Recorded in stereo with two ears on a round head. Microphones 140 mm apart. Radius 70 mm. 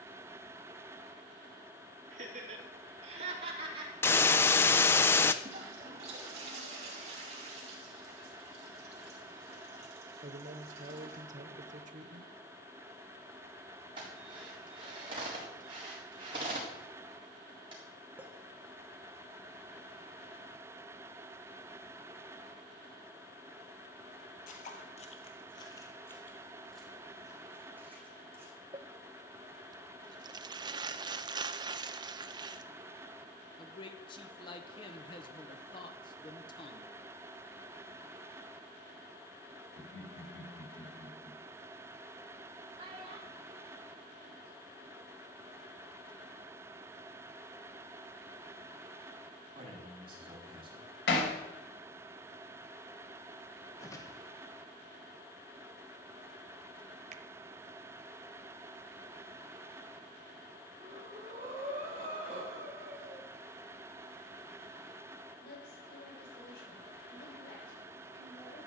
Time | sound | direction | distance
2.1 | laughter | 50° right (ahead or behind) | 3.5 m
4.0 | a hiss | 15° left (ahead or behind) | 0.5 m
5.4 | a toilet flushing | 40° right (ahead or behind) | 3 m
10.2 | a man speaking | 50° right (ahead or behind) | 0.8 m
14.0 | a drill | 30° right (ahead or behind) | 4 m
18.2 | a clink | 10° right (ahead or behind) | 1.5 m
24.5 | footsteps | 55° left (ahead or behind) | 2 m
28.7 | crumpling | 25° right (ahead or behind) | 0.6 m
33.6 | a man speaking | 30° left (ahead or behind) | 1.4 m
39.8 | laughter | 90° left | 7.5 m
42.8 | a child speaking | 35° right (ahead or behind) | 2 m
49.5 | a man speaking | 35° right (ahead or behind) | 4.5 m
51.1 | hammering | 75° left (ahead or behind) | 3 m
53.8 | a whoosh | 20° left (ahead or behind) | 1.3 m
57.1 | a finger snap | 50° right (ahead or behind) | 0.9 m
60.8 | breathing | 45° right (ahead or behind) | 3 m
65.4 | a woman speaking | 70° left (ahead or behind) | 7.5 m